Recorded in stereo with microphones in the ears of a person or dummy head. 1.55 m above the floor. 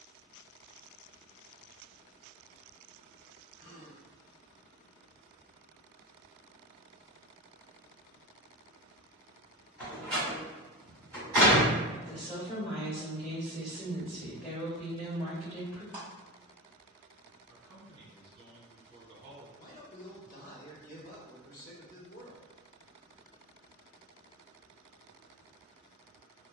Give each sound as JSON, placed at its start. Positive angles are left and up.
{"t": 3.5, "sound": "a gasp", "side_deg": 50, "distance_m": 1.8}
{"t": 9.8, "sound": "a door slam", "side_deg": 5, "distance_m": 1.6}
{"t": 11.9, "sound": "a woman speaking", "side_deg": -5, "distance_m": 1.3}
{"t": 15.9, "sound": "a clap", "side_deg": -10, "distance_m": 1.0}
{"t": 17.5, "sound": "a man speaking", "side_deg": -20, "distance_m": 0.7}
{"t": 19.6, "sound": "a man speaking", "side_deg": 45, "distance_m": 1.0}